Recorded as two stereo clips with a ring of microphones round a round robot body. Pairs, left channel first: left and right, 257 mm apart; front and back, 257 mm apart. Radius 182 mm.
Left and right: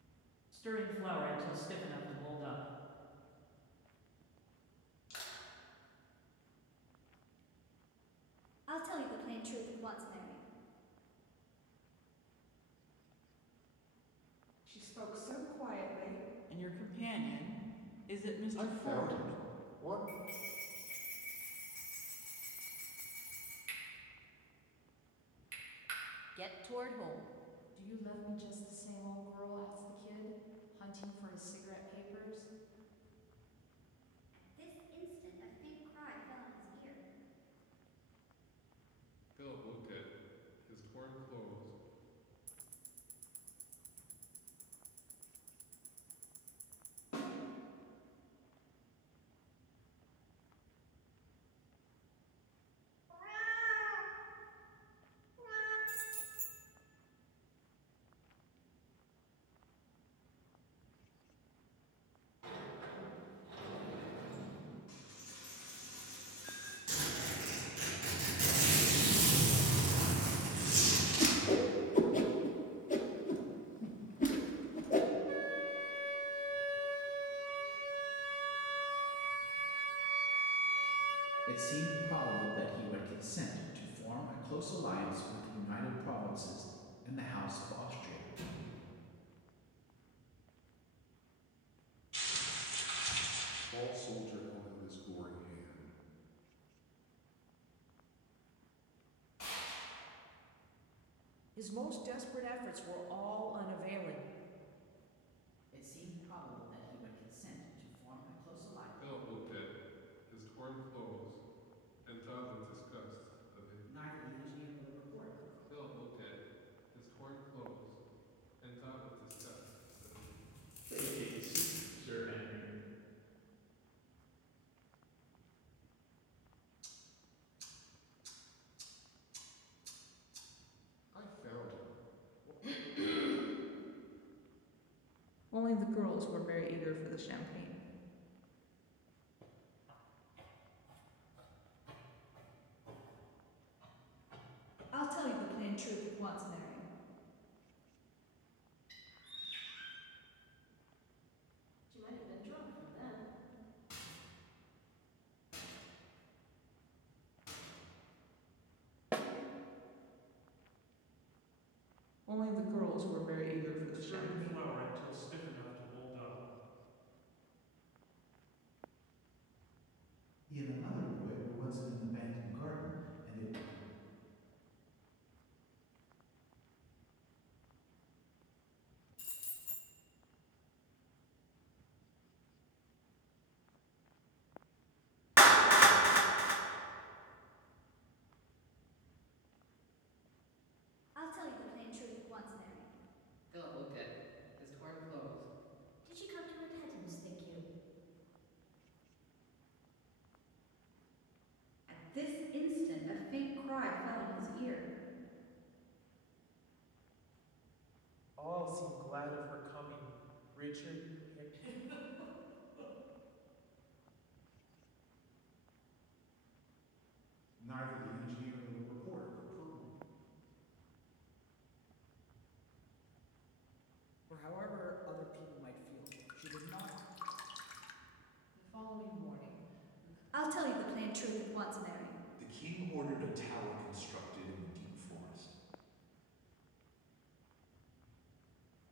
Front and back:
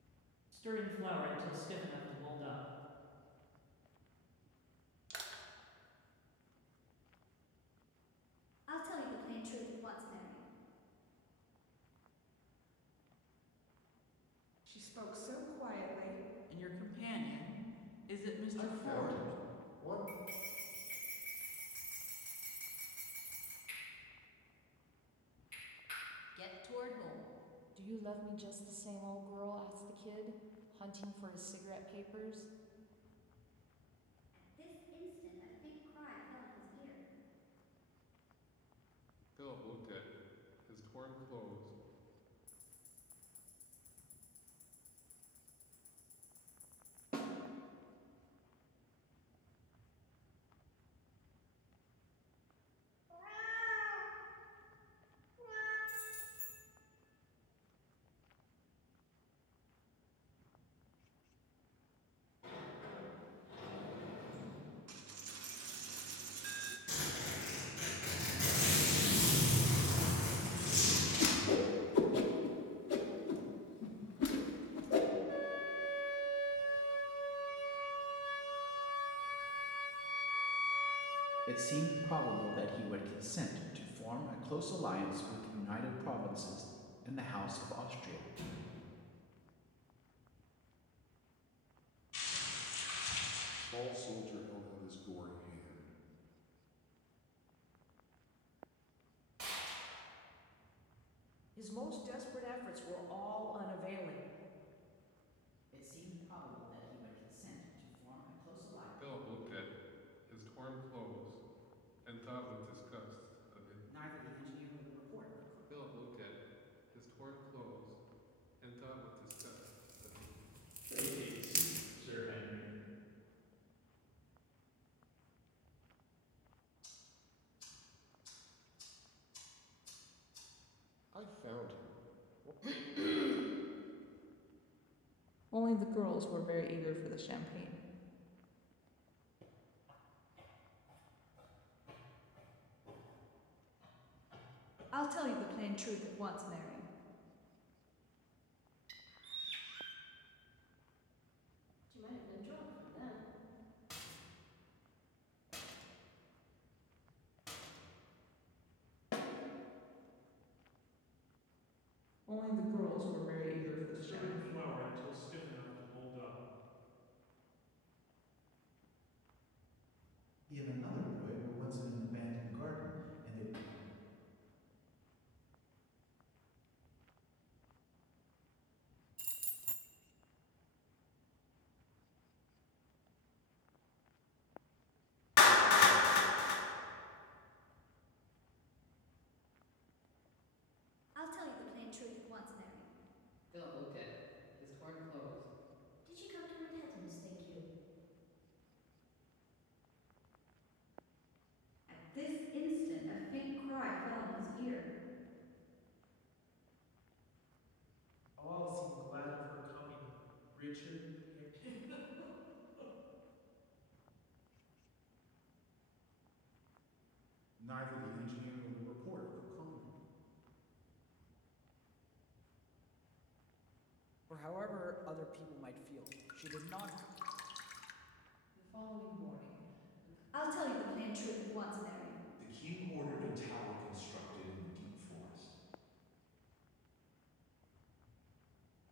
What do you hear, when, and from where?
0.5 s a man speaking: 170° right, 0.9 m
5.1 s crushing: 130° left, 0.8 m
8.7 s a woman speaking: 25° right, 1.3 m
14.7 s a woman speaking: 175° right, 0.9 m
16.5 s a woman speaking: 30° left, 0.9 m
18.6 s a man speaking: 20° right, 1.9 m
20.1 s cutlery clinking: 150° left, 1.9 m
23.7 s cutlery clinking: 105° right, 1.4 m
26.4 s a woman speaking: 10° right, 0.6 m
27.8 s a woman speaking: 115° left, 0.6 m
34.3 s a woman speaking: 80° right, 1.9 m
39.4 s a man speaking: 65° left, 0.8 m
42.5 s ticking: 50° right, 0.6 m
47.1 s a snare drum: 125° left, 1.1 m
53.1 s a cat meowing: 115° right, 0.5 m
55.9 s keys jangling: 55° right, 1.7 m
62.4 s a sliding door: 75° right, 1.8 m
64.9 s a dropped coin: 145° left, 0.6 m
66.9 s a zipper: 115° right, 2.0 m
71.2 s a whoosh: 25° left, 0.8 m
75.3 s a flute: 90° right, 1.1 m
81.5 s a man speaking: 85° left, 0.7 m
88.4 s an explosion: 140° right, 1.1 m
92.1 s crumpling: 25° right, 2.5 m
93.7 s a man speaking: 60° left, 0.8 m
99.4 s a gunshot: 145° left, 1.3 m
101.6 s a woman speaking: 85° right, 0.5 m
105.7 s a man speaking: 135° right, 0.9 m
109.0 s a man speaking: 95° left, 1.3 m
113.9 s a man speaking: 135° left, 1.8 m
115.7 s a man speaking: 155° left, 0.9 m
119.3 s tearing paper: 120° left, 0.8 m
120.9 s a man speaking: 130° right, 2 m
126.8 s ticking: 75° right, 2.0 m
131.1 s a man speaking: 120° left, 0.6 m
132.6 s throat clearing: 115° left, 1.1 m
135.5 s a woman speaking: 65° left, 0.6 m
139.4 s footsteps: 170° right, 0.7 m; by 144.8 s 90° right, 3 m
144.9 s a woman speaking: 100° left, 0.7 m
148.9 s a bird: 175° left, 0.6 m
151.9 s a woman speaking: 150° right, 2 m
153.9 s a rattle: 90° left, 1.1 m
159.1 s a snare drum: 10° right, 0.6 m
162.3 s a woman speaking: 85° right, 1.0 m
163.9 s a man speaking: 90° right, 2 m
170.5 s a man speaking: 130° left, 2.5 m
173.5 s a cupboard door: 105° right, 1.0 m
179.2 s keys jangling: 125° left, 0.7 m
185.4 s a clap: 10° right, 1.1 m
191.2 s a woman speaking: 170° right, 0.6 m
193.5 s a man speaking: 110° right, 1.4 m
196.1 s a woman speaking: 105° right, 2.5 m
201.9 s a woman speaking: 75° right, 2 m
208.4 s a woman speaking: 15° right, 2.5 m
211.5 s a giggle: 125° right, 1.9 m
217.6 s a man speaking: straight behind, 0.8 m
224.3 s a man speaking: 90° left, 0.6 m
226.1 s dripping: 60° left, 0.5 m
228.5 s a woman speaking: 120° right, 1.6 m
230.3 s a woman speaking: 55° right, 0.9 m
232.4 s a man speaking: 55° right, 2 m